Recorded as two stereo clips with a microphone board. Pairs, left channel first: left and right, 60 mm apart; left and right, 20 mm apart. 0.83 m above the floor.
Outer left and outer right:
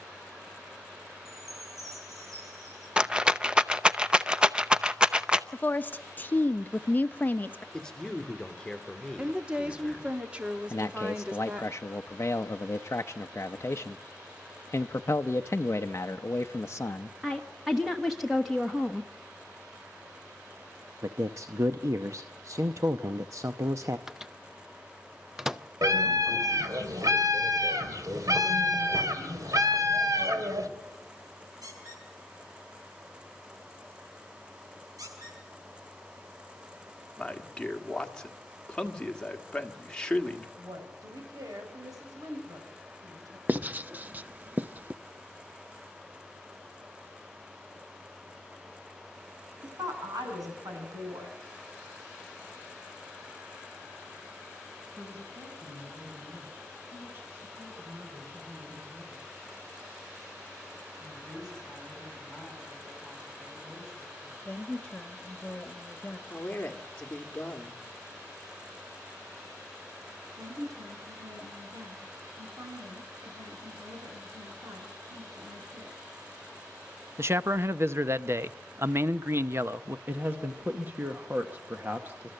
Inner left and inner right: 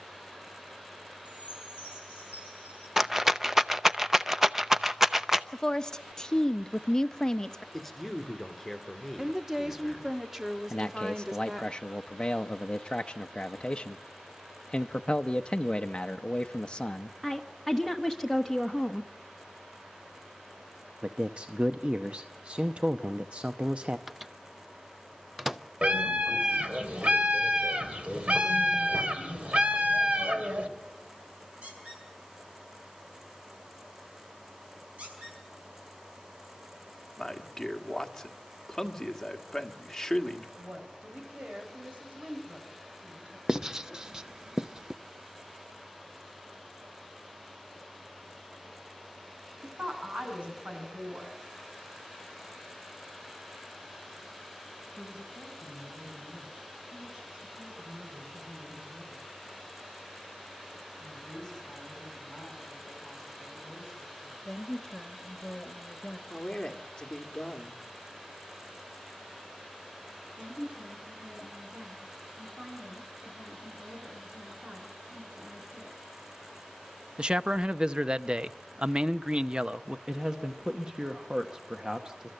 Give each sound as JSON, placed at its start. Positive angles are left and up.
{"t": 1.2, "sound": "a chime", "side_deg": -75, "distance_m": 5.0}
{"t": 3.0, "sound": "a rattle", "side_deg": -15, "distance_m": 0.7}
{"t": 5.5, "sound": "a woman speaking", "side_deg": 30, "distance_m": 0.6}
{"t": 7.7, "sound": "a man speaking", "side_deg": 10, "distance_m": 2.5}
{"t": 9.2, "sound": "a woman speaking", "side_deg": -20, "distance_m": 1.4}
{"t": 10.7, "sound": "a man speaking", "side_deg": 45, "distance_m": 0.6}
{"t": 17.2, "sound": "a woman speaking", "side_deg": 0, "distance_m": 1.1}
{"t": 21.0, "sound": "a man speaking", "side_deg": -60, "distance_m": 0.7}
{"t": 24.1, "sound": "a microwave", "side_deg": -10, "distance_m": 0.5}
{"t": 25.8, "sound": "a scream", "side_deg": -70, "distance_m": 3.0}
{"t": 31.6, "sound": "a squeak", "side_deg": -85, "distance_m": 8.5}
{"t": 37.2, "sound": "a man speaking", "side_deg": 15, "distance_m": 1.7}
{"t": 40.6, "sound": "a woman speaking", "side_deg": -80, "distance_m": 5.0}
{"t": 43.5, "sound": "writing", "side_deg": -30, "distance_m": 0.6}
{"t": 49.6, "sound": "a woman speaking", "side_deg": -80, "distance_m": 7.0}
{"t": 55.0, "sound": "a woman speaking", "side_deg": -40, "distance_m": 7.0}
{"t": 61.0, "sound": "a woman speaking", "side_deg": 0, "distance_m": 5.5}
{"t": 64.5, "sound": "a woman speaking", "side_deg": 20, "distance_m": 1.5}
{"t": 66.3, "sound": "a man speaking", "side_deg": 20, "distance_m": 1.8}
{"t": 70.4, "sound": "a woman speaking", "side_deg": -65, "distance_m": 7.5}
{"t": 77.2, "sound": "a man speaking", "side_deg": -45, "distance_m": 0.6}
{"t": 80.1, "sound": "a man speaking", "side_deg": -35, "distance_m": 1.4}